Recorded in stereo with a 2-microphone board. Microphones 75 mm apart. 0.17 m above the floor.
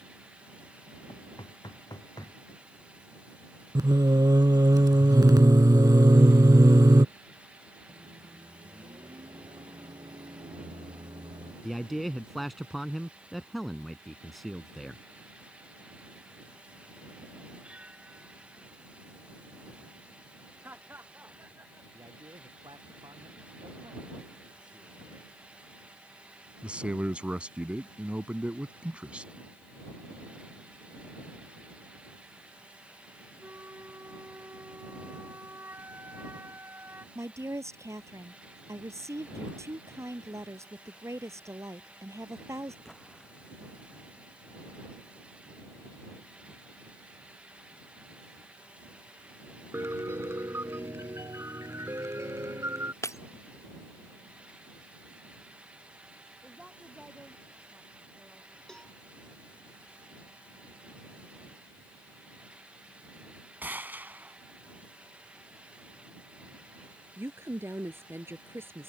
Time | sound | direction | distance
1.1 | knocking | 65° left (ahead or behind) | ?
3.8 | singing | 60° right (ahead or behind) | ?
7.9 | a microwave | 80° right | ?
11.6 | a man speaking | centre (ahead or behind) | ?
17.6 | a bell | 15° right (ahead or behind) | ?
20.6 | laughter | 30° right (ahead or behind) | ?
21.9 | a man speaking | 70° right (ahead or behind) | ?
26.6 | a man speaking | 15° right (ahead or behind) | ?
33.4 | a flute | 30° right (ahead or behind) | ?
37.1 | a woman speaking | 40° right (ahead or behind) | ?
42.9 | an explosion | 5° left (ahead or behind) | ?
49.7 | a piano | 40° right (ahead or behind) | ?
53.0 | breaking glass | 40° left (ahead or behind) | ?
56.4 | a woman speaking | 5° right (ahead or behind) | ?
58.7 | a cowbell | 10° left (ahead or behind) | ?
63.6 | a gunshot | 25° right (ahead or behind) | ?
67.2 | a woman speaking | 35° right (ahead or behind) | ?